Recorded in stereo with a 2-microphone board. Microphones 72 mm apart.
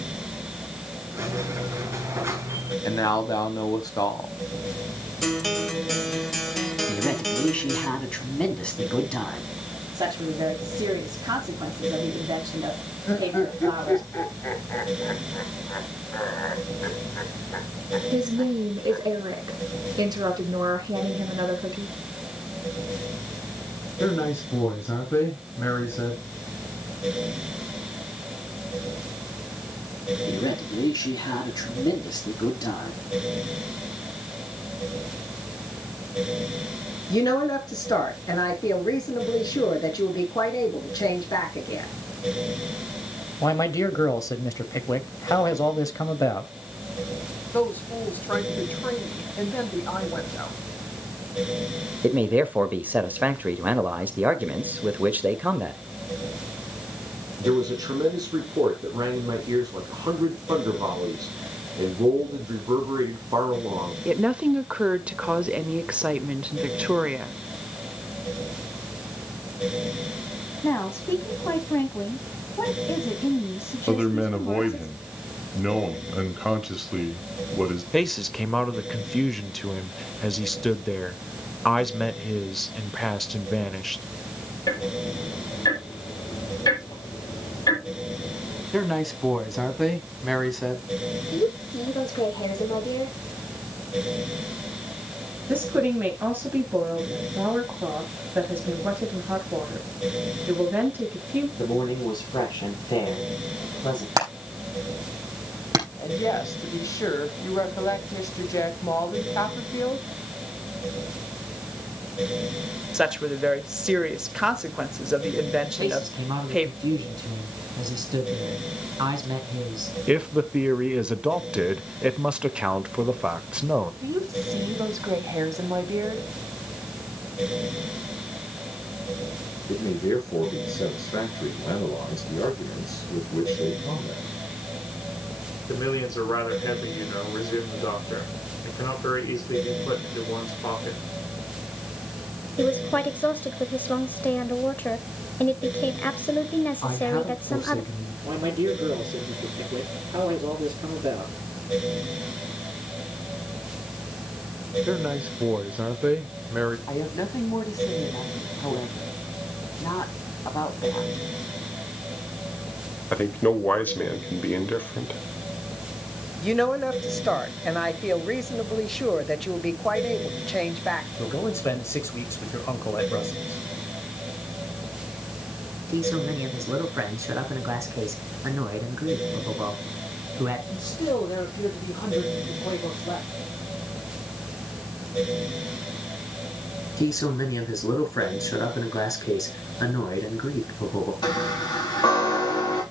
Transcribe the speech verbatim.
And now thou knowest all. Theoretically, she had a tremendously good time. Such were the serious consequences of the invention of paper flower. His name is Eric, interrupted Nora, handing him another cookie. They're nice boys, aren't they? Mary said. Theoretically, she had a tremendously good time. You know enough to start, and I feel reasonably sure that you will be quite able to change back again. Why, my dear girl, said Mister Pickwick, how has all this come about? Those fools tried to betray me, and then the eye went out. It may therefore be satisfactory to analyze the arguments with which they combat. There was a tremendous report that rang in my ears like a hundred thunder volleys. It rolled and reverberated far along. Yet nothing occurred to cause any excitement in Victoria. Now, speaking quite frankly, what is it in you suggests other men avoid him, knowing unconsciously what his faces came out of the confusion to him as he stood there. Eyes met his and passed and vanished. They're nice boys, aren't they? Mary said. Do you see those gray hairs in my beard? This pudding may also be boiled in a flour cloth that has been wetted in hot water. It will then take a few... The morning was fresh and fair and pleasant. And yes, to be sure, you recollect Mister Jack Malden, Copperfield? Such were the very serious consequences of the invention Faces of came out of the confusion to him as he stood there. Eyes met his. If the theory is adopted, it must account for the facts known. Do you see those gray hairs in my beard? It may therefore be satisfactory to analyze the arguments with which they combat. The millions are rather heavy, you know, resumed the doctor, and cannot very easily be put into one's pocket. He was quite exhausted with his long stay underwater, and it became absolutely necessary that some other... Why, my dear girl, said Mister Pickwick, how has all this come about? They're nice boys, aren't they? Mary... I have nothing more to say about it, however. Not about that. I think no wise man can be indifferent. You know enough to start, and I feel reasonably sure that you will be quite able to change back. So go and spend six weeks with your uncle at Brussels. See so many of his little friends shut up in a glass case, annoyed and grieved for Bobo, who had... And still there appear to be hundreds of the toy books left. See so many of his little friends shut up in a glass case, annoyed and grieved for Bobo.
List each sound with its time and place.
1.1 s a squeak: 35° right (ahead or behind), 5 m
2.9 s a man speaking: 60° left (ahead or behind), 2 m
5.2 s a guitar: 5° left (ahead or behind), 1.8 m
6.9 s a man speaking: 15° left (ahead or behind), 3 m
9.9 s a woman speaking: 70° right (ahead or behind), 3.5 m
13.1 s laughter: 40° left (ahead or behind), 2 m
18.1 s a woman speaking: 75° right (ahead or behind), 4.5 m
24.0 s a man speaking: 40° left (ahead or behind), 3 m
30.2 s a man speaking: 70° left (ahead or behind), 7 m
37.1 s a woman speaking: 70° left (ahead or behind), 4 m
43.4 s a man speaking: 50° left (ahead or behind), 1.5 m
47.5 s a woman speaking: 25° left (ahead or behind), 1.9 m
52.0 s a man speaking: 25° right (ahead or behind), 1.3 m
57.4 s a man speaking: 65° right (ahead or behind), 2.5 m
64.0 s a woman speaking: 15° right (ahead or behind), 0.9 m
70.6 s a woman speaking: 35° left (ahead or behind), 3 m
73.9 s a man speaking: 5° right (ahead or behind), 1.8 m
77.9 s a man speaking: centre (ahead or behind), 0.9 m
84.7 s ticking: 65° left (ahead or behind), 6 m
88.7 s a man speaking: centre (ahead or behind), 2 m
91.3 s a woman speaking: 80° left, 6 m
95.5 s a woman speaking: 25° right (ahead or behind), 2.5 m
101.6 s a man speaking: 80° left, 7.5 m
104.2 s hammering: 60° right (ahead or behind), 5 m
106.0 s a woman speaking: 50° left (ahead or behind), 1.9 m
112.9 s a woman speaking: 10° right (ahead or behind), 1.3 m
115.8 s a man speaking: 70° right (ahead or behind), 4.5 m
120.1 s a man speaking: 15° right (ahead or behind), 0.9 m
124.0 s a woman speaking: 50° right (ahead or behind), 1.8 m
129.7 s a man speaking: 60° left (ahead or behind), 7 m
135.7 s a man speaking: 60° left (ahead or behind), 5 m
142.6 s a woman speaking: 25° left (ahead or behind), 1.3 m
146.8 s a man speaking: 65° left (ahead or behind), 3 m
148.2 s a man speaking: 70° right (ahead or behind), 5 m
154.9 s a man speaking: 20° right (ahead or behind), 0.9 m
156.9 s a woman speaking: 55° left (ahead or behind), 2.5 m
163.1 s a man speaking: 25° left (ahead or behind), 1.7 m
166.4 s a woman speaking: 5° left (ahead or behind), 1.1 m
171.2 s a man speaking: 40° left (ahead or behind), 1.9 m
175.9 s a man speaking: 40° right (ahead or behind), 3.5 m
180.7 s a man speaking: 85° left, 7.5 m
187.0 s a man speaking: 55° left (ahead or behind), 5 m
191.2 s a chime: 85° left, 6 m